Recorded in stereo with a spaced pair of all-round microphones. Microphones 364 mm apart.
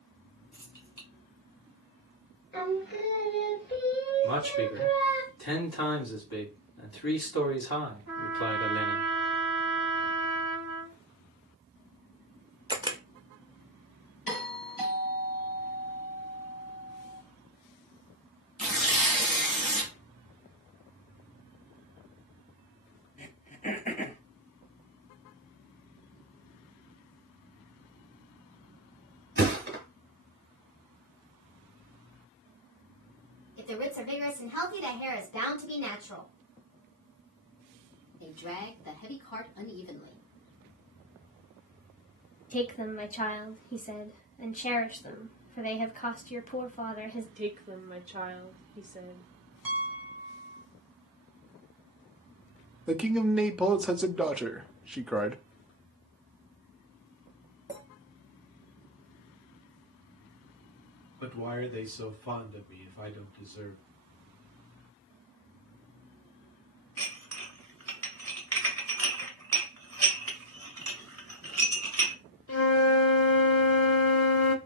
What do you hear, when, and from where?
0.5 s keys jangling: 55° left (ahead or behind), 1.6 m
2.5 s singing: 25° left (ahead or behind), 1.3 m
4.2 s a man speaking: 75° left (ahead or behind), 2 m
8.1 s a trumpet: 50° left (ahead or behind), 2.5 m
12.7 s a camera shutter: 10° right (ahead or behind), 0.6 m
14.3 s a doorbell: 70° left (ahead or behind), 2 m
18.6 s tearing paper: centre (ahead or behind), 1.4 m
23.2 s throat clearing: 20° left (ahead or behind), 0.6 m
29.4 s a thud: 25° right (ahead or behind), 1.2 m
33.6 s a woman speaking: 55° left (ahead or behind), 1.6 m
38.2 s a woman speaking: 65° left (ahead or behind), 1.5 m
42.5 s a woman speaking: 20° left (ahead or behind), 0.8 m
47.4 s a woman speaking: 20° right (ahead or behind), 0.5 m
49.6 s a piano: 65° right (ahead or behind), 0.7 m
52.9 s a man speaking: centre (ahead or behind), 0.5 m
57.7 s a clink: 10° right (ahead or behind), 1.0 m
61.2 s a man speaking: 85° left, 1.8 m
67.0 s dishes clattering: 40° right (ahead or behind), 1.0 m
72.5 s a flute: 40° left (ahead or behind), 0.6 m